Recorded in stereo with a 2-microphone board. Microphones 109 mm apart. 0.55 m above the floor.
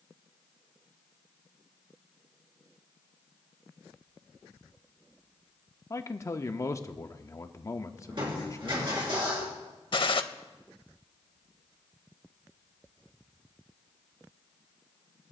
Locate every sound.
5.9 s a man speaking: 30° left (ahead or behind), 0.7 m
8.1 s crushing: 50° right (ahead or behind), 5 m
9.9 s a gunshot: 50° left (ahead or behind), 0.6 m